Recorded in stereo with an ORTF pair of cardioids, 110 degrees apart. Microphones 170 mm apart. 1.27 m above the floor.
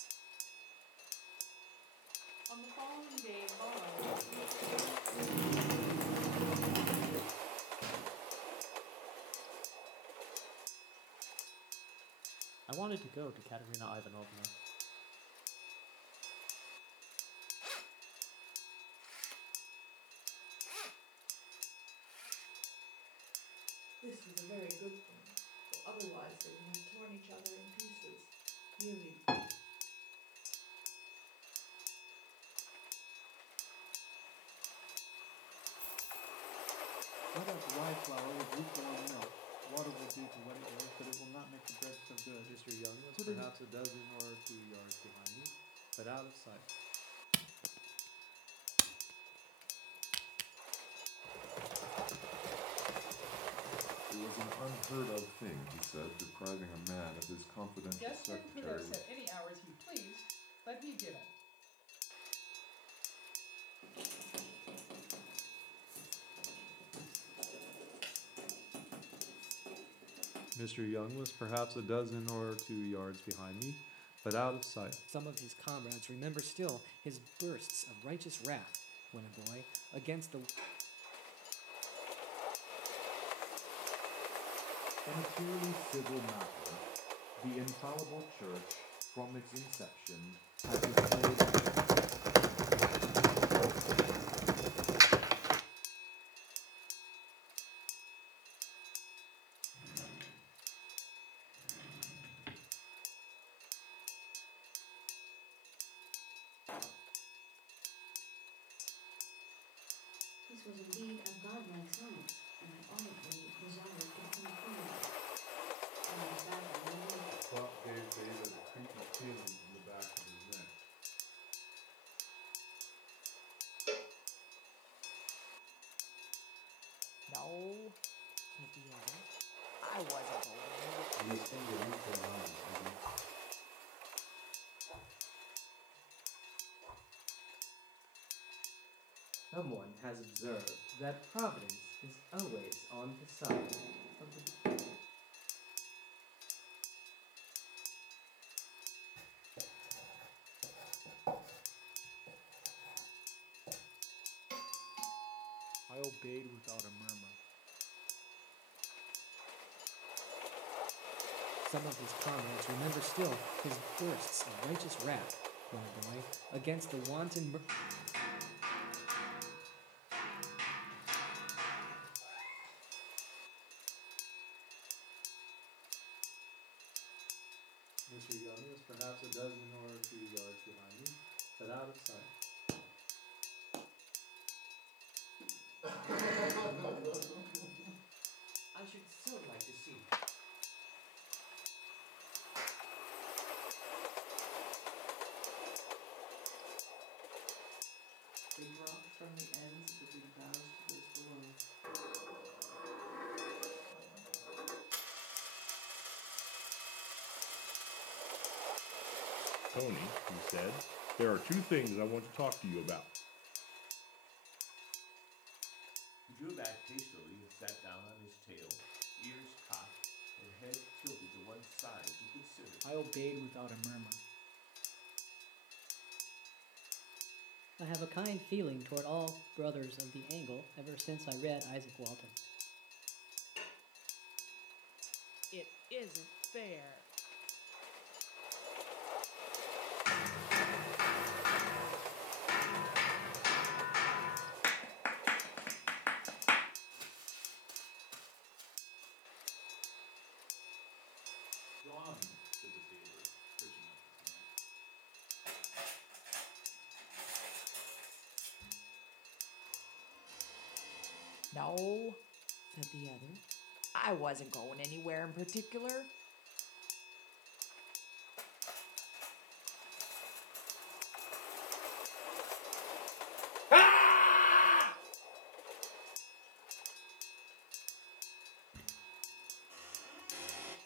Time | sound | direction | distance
2.5 | a woman speaking | 40° right | 3 m
4.0 | dripping | 70° right | 2.5 m
7.8 | a gunshot | 65° right | 1.7 m
12.7 | a man speaking | 30° right | 1.1 m
17.6 | keys jangling | 5° left | 1.3 m
24.0 | a woman speaking | 70° right | 4.5 m
29.3 | a piano | 5° left | 1.7 m
35.8 | keys jangling | 10° left | 1.8 m
37.3 | a man speaking | 35° left | 1.2 m
42.5 | a man speaking | 65° right | 1.3 m
47.3 | a camera shutter | 55° right | 0.6 m
51.2 | typing on a keyboard | 25° right | 1.1 m
54.1 | a man speaking | 10° left | 1.7 m
58.0 | a woman speaking | 15° left | 2.5 m
63.8 | writing | 60° right | 4 m
70.5 | a man speaking | straight ahead | 0.7 m
75.1 | a man speaking | 45° right | 0.8 m
80.6 | dishes clattering | 30° right | 2 m
85.1 | a man speaking | 10° left | 1.2 m
90.6 | typing on a keyboard | 20° right | 0.5 m
99.7 | a drawer | 15° right | 1.8 m
106.7 | a pop | 10° left | 0.6 m
110.5 | a woman speaking | 50° right | 4 m
117.3 | a man speaking | 70° right | 5 m
123.9 | a cowbell | 40° right | 2 m
127.3 | a woman speaking | 25° left | 0.8 m
131.2 | a man speaking | 60° right | 4.5 m
133.0 | a whoosh | 40° right | 3.5 m
139.5 | a man speaking | 10° right | 1.9 m
143.5 | knocking | 50° right | 1.1 m
149.2 | writing | 65° right | 5 m
154.5 | a doorbell | 60° right | 1.8 m
155.9 | a man speaking | 15° right | 0.8 m
161.7 | a man speaking | 40° right | 1.1 m
167.7 | hammering | 55° right | 4 m
172.2 | a cat meowing | 40° right | 2.5 m
178.1 | a man speaking | 35° right | 3 m
182.7 | an explosion | 40° right | 0.6 m
185.4 | laughter | 30° right | 3 m
188.7 | a man speaking | 70° right | 4.5 m
190.1 | a clap | 15° left | 0.6 m
192.6 | a clap | 20° right | 2 m
198.6 | a woman speaking | 60° right | 3.5 m
201.8 | a dropped coin | straight ahead | 3 m
204.9 | a dropped coin | 10° right | 3 m
209.7 | a man speaking | 60° left | 0.6 m
216.3 | a man speaking | 15° left | 2.5 m
222.8 | a man speaking | 55° right | 1.3 m
227.8 | a man speaking | 45° right | 1.1 m
233.6 | dishes clattering | 35° left | 1.5 m
235.5 | a woman speaking | 45° left | 0.6 m
240.1 | hammering | 65° left | 1.3 m
244.6 | a clap | 10° left | 1.4 m
246.9 | crumpling | 30° right | 3.5 m
251.8 | a man speaking | 65° right | 4 m
255.4 | cutlery clinking | 65° right | 5.5 m
258.6 | a squeak | 25° right | 3.5 m
261.5 | a woman speaking | 45° left | 0.8 m
268.4 | cutlery clinking | 20° left | 1.1 m
273.7 | a scream | 50° left | 0.6 m
278.7 | a squeak | 15° right | 1.6 m